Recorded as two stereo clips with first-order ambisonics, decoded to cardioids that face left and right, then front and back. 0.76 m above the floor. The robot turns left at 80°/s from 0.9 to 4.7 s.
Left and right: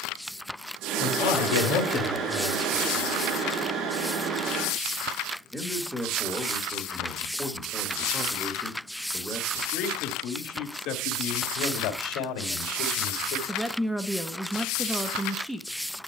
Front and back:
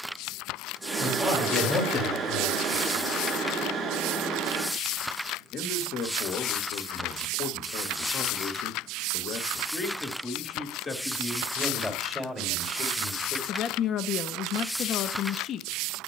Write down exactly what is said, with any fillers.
In this, therefore, which was the most important point of the controversy, the rest graciously she accepted the invitation. About shouting and shaking his stick. The red Mirabile was much developed in the sheep,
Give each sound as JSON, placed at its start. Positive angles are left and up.
{"t": 1.0, "sound": "a man speaking", "azimuth_deg": 120, "distance_m": 2.0}
{"t": 5.5, "sound": "a man speaking", "azimuth_deg": -10, "distance_m": 1.3}
{"t": 9.7, "sound": "a man speaking", "azimuth_deg": 70, "distance_m": 1.6}
{"t": 11.6, "sound": "a man speaking", "azimuth_deg": 95, "distance_m": 2.5}
{"t": 13.5, "sound": "a woman speaking", "azimuth_deg": -10, "distance_m": 0.6}